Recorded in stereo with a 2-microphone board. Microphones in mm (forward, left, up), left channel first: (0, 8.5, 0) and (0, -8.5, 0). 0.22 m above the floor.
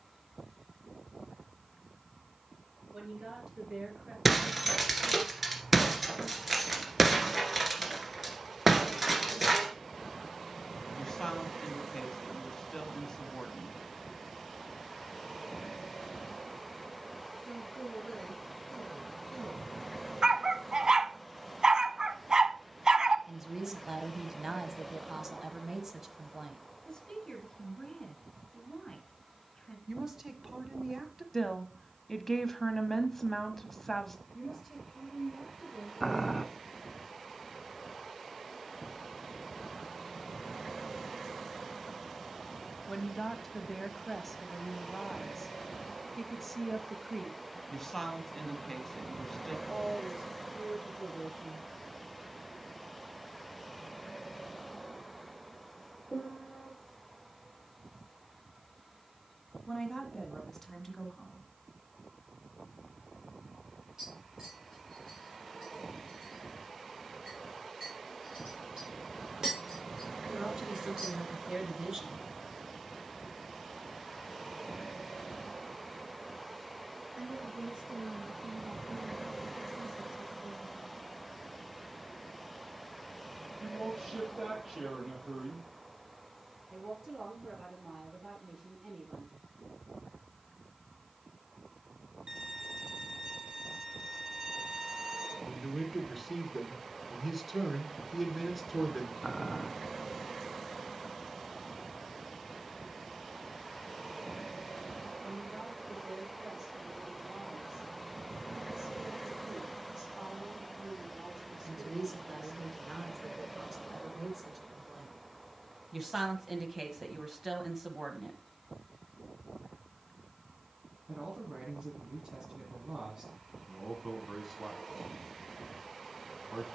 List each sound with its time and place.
2.9 s a woman speaking: 65° right (ahead or behind), 3.5 m; by 4.2 s 70° right (ahead or behind), 3.5 m
4.2 s breaking glass: 10° right (ahead or behind), 1.8 m
10.9 s a woman speaking: 30° left (ahead or behind), 1.1 m
17.4 s a man speaking: 20° left (ahead or behind), 1.7 m
20.2 s a dog barking: 50° right (ahead or behind), 0.5 m
23.3 s a woman speaking: 25° right (ahead or behind), 1.2 m
26.9 s a woman speaking: 40° left (ahead or behind), 2 m
29.9 s a woman speaking: 30° right (ahead or behind), 1.3 m
31.3 s a woman speaking: 20° left (ahead or behind), 1.1 m
34.3 s a woman speaking: 5° right (ahead or behind), 5 m
36.0 s boiling: 15° left (ahead or behind), 0.6 m
42.9 s a woman speaking: 15° left (ahead or behind), 1.0 m
47.7 s a woman speaking: 20° left (ahead or behind), 1.3 m
49.7 s a woman speaking: 35° right (ahead or behind), 4 m
56.1 s a piano: 25° right (ahead or behind), 5 m
59.7 s a woman speaking: 15° left (ahead or behind), 2 m
64.0 s tapping: 45° right (ahead or behind), 4 m
70.3 s a woman speaking: 45° right (ahead or behind), 2.5 m
77.2 s a woman speaking: 50° right (ahead or behind), 2 m
83.6 s a man speaking: 10° right (ahead or behind), 5.5 m
86.7 s a woman speaking: 25° right (ahead or behind), 5 m
92.3 s a violin: 50° right (ahead or behind), 1.6 m
95.4 s a man speaking: 5° right (ahead or behind), 2 m
99.2 s boiling: 20° left (ahead or behind), 0.5 m
105.2 s a woman speaking: 35° right (ahead or behind), 4.5 m
111.6 s a woman speaking: 10° right (ahead or behind), 2.5 m
115.9 s a woman speaking: 15° right (ahead or behind), 1.2 m
121.1 s a man speaking: 50° right (ahead or behind), 2.5 m
123.7 s a man speaking: 10° right (ahead or behind), 1.3 m